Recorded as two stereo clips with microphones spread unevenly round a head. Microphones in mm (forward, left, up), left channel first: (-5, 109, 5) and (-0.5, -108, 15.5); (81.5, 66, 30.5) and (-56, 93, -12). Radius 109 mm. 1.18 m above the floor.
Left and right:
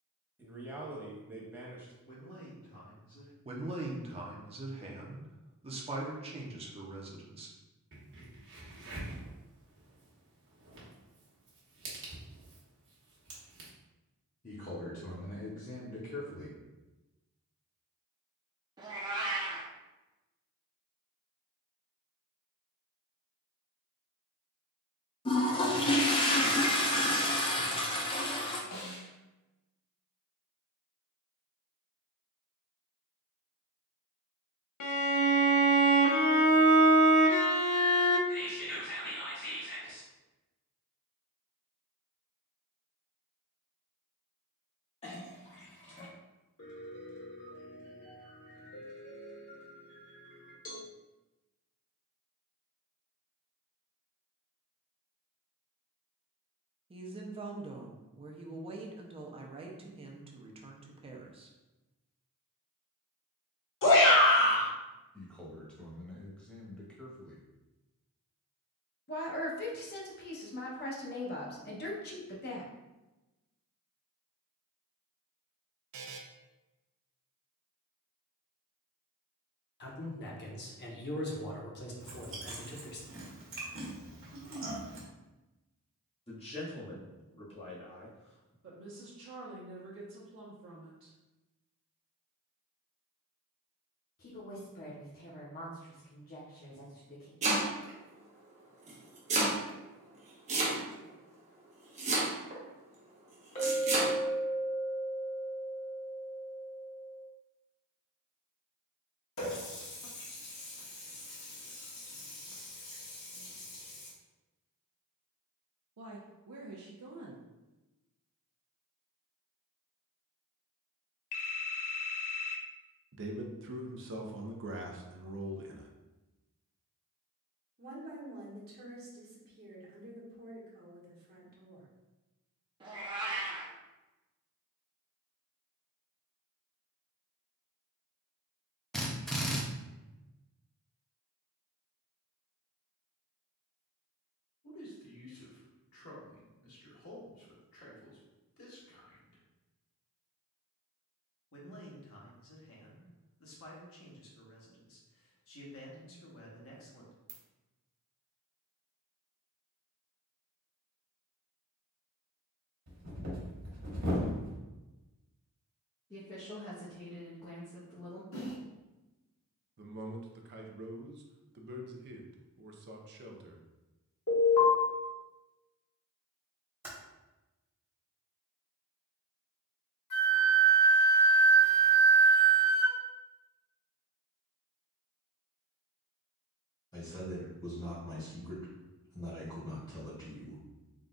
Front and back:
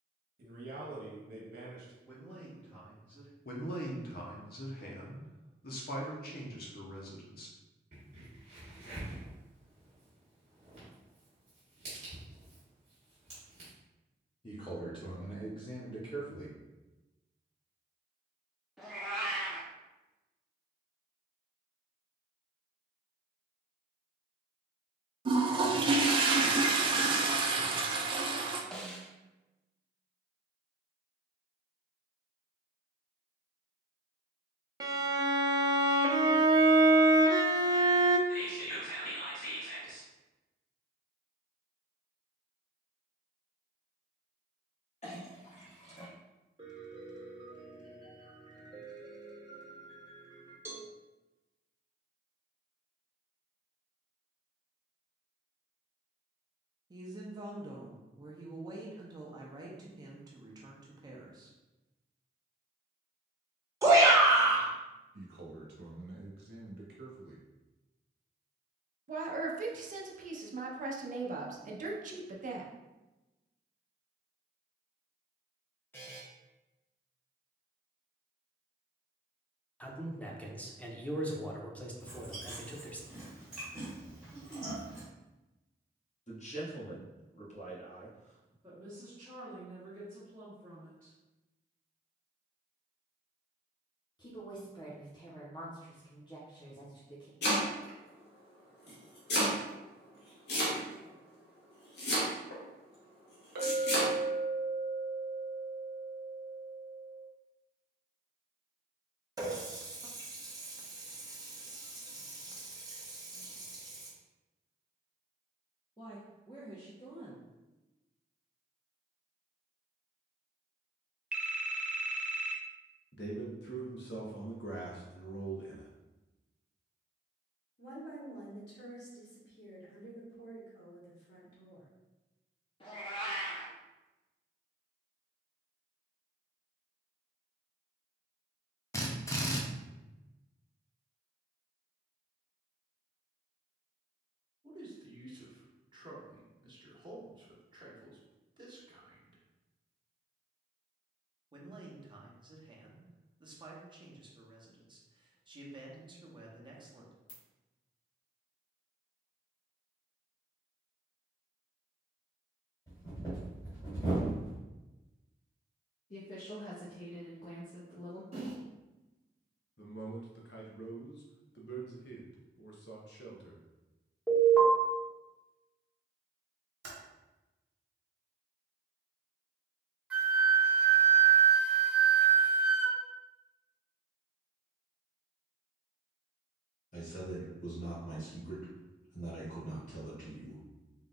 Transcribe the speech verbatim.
In reality, they've vanished. When laying time is at, when laying time is at hand, the spider changes her residence. He called her to him and examined it carefully. He is in Vendôme, where he will wait until I write to him to return to Paris. He called her to him and examined it carefully. Why, er, fifty cents a piece is my price to nabobs, and dirt cheap at that. Cotton napkins and ears of water were placed before them as they took their seat. The gentleman, replied I. But Missus Charlie never gets a plum from it. People whispered with terror monstrous conjectures as to the king. Why, where has she gone? David threw himself on the grass and rolled in it. One by one, the tourists disappeared under the portico of the front door. What is the use of troubling Mister Holmes with trifles of this kind? When laying time is at hand, the spider changes her residence. She abandons her web in excellent. The official hesitated and glanced at the little. The moment the kite rose, the birds hid or sought shelter. I said that it was not my secret, and that I could not tell it to you.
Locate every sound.
0.4 s a man speaking: 170° right, 1.0 m
2.1 s a man speaking: 70° left, 1.4 m
3.5 s a man speaking: 30° right, 0.8 m
7.9 s a crack: 125° right, 1.2 m
14.4 s a man speaking: 50° left, 0.9 m
18.8 s a cat meowing: 55° right, 0.6 m
25.2 s a toilet flushing: 125° left, 0.5 m
28.7 s a snare drum: 75° left, 0.9 m
34.8 s a violin: 100° left, 0.7 m
38.3 s whispering: 10° left, 1.8 m
45.0 s a clink: 25° left, 1.7 m
46.6 s a piano: 105° left, 1.7 m
50.6 s a cowbell: 120° left, 0.9 m
56.9 s a woman speaking: 150° right, 0.6 m
63.8 s a shout: 110° left, 1.3 m
65.1 s a man speaking: 175° left, 1.0 m
69.1 s a woman speaking: 140° left, 0.8 m
75.9 s a buzzer: 80° right, 0.5 m
79.8 s a man speaking: 85° left, 0.9 m
82.0 s chewing: 110° right, 1.4 m
86.3 s a man speaking: 25° left, 1.6 m
88.6 s a woman speaking: 120° right, 1.0 m
94.2 s a woman speaking: 55° left, 0.9 m
97.4 s chopping: 30° right, 1.0 m
103.5 s a clink: 150° left, 1.1 m
109.4 s a running tap: 100° left, 1.4 m
116.0 s a woman speaking: 85° right, 0.6 m
121.3 s a phone ringing: 80° left, 0.6 m
123.1 s a man speaking: 50° right, 0.7 m
127.8 s a woman speaking: 40° right, 1.4 m
132.8 s a cat meowing: 25° right, 0.7 m
138.9 s a drill: straight ahead, 0.5 m
144.6 s a man speaking: 115° left, 1.8 m
151.5 s a man speaking: 115° left, 1.1 m
157.3 s a ringtone: 55° right, 0.8 m
162.9 s breathing: 90° right, 1.4 m
166.1 s a woman speaking: 15° left, 1.0 m
168.3 s a whoosh: 125° left, 1.8 m
169.8 s a man speaking: 45° right, 0.6 m
174.3 s an alarm: 75° left, 1.6 m
176.8 s typing on a keyboard: 165° right, 1.1 m
180.1 s a flute: 90° left, 1.1 m
186.9 s a man speaking: 20° left, 1.7 m